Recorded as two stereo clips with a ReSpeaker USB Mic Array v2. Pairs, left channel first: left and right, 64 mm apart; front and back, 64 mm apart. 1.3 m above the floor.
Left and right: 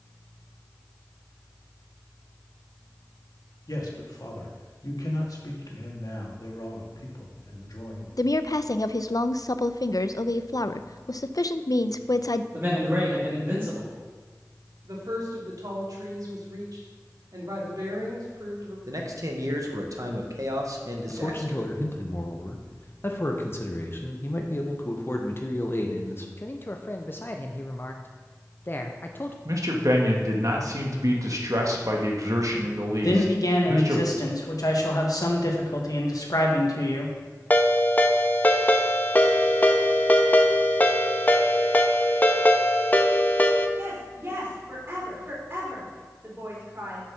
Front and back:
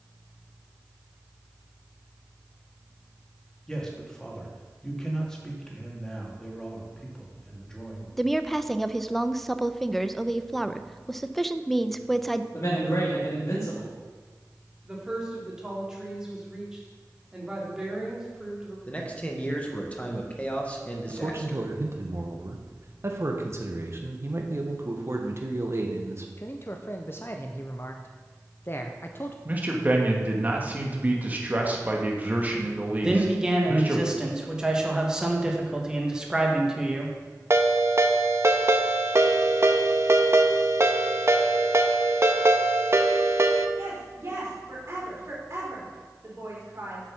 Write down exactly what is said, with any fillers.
Yes, but father, you cannot speak to him now. There are a lot of people in the drawing room. The mere passing of his long supple fingers over a flower was sufficient means for its identity. The men in gray had been invincible. The first of the tall trees was reached, and by the bearings proved to... The next ten years were a time of chaos and Fortune teller disaster. hinted, moreover, that for a consideration he might be able to afford material aid in this. Turning to a friend beside him, he remarked, "There, I told you." Mister Benyon did not seem to be distressed by the exertion in the Then least. began an Mister existence which I shall have some difficulty in describing to you. Yes, yes, forever, forever, the boys cried.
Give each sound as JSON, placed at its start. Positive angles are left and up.
{"t": 3.7, "sound": "a man speaking", "azimuth_deg": 80, "distance_m": 2.0}
{"t": 8.2, "sound": "a woman speaking", "azimuth_deg": 85, "distance_m": 0.5}
{"t": 12.5, "sound": "a man speaking", "azimuth_deg": -40, "distance_m": 2.0}
{"t": 14.8, "sound": "a woman speaking", "azimuth_deg": -100, "distance_m": 2.5}
{"t": 18.9, "sound": "a man speaking", "azimuth_deg": -70, "distance_m": 1.5}
{"t": 21.1, "sound": "a man speaking", "azimuth_deg": 135, "distance_m": 1.3}
{"t": 26.4, "sound": "a man speaking", "azimuth_deg": 45, "distance_m": 0.7}
{"t": 29.4, "sound": "a man speaking", "azimuth_deg": -115, "distance_m": 1.6}
{"t": 33.0, "sound": "a man speaking", "azimuth_deg": 100, "distance_m": 1.7}
{"t": 37.5, "sound": "a ringtone", "azimuth_deg": 145, "distance_m": 0.7}
{"t": 43.8, "sound": "a woman speaking", "azimuth_deg": -140, "distance_m": 4.0}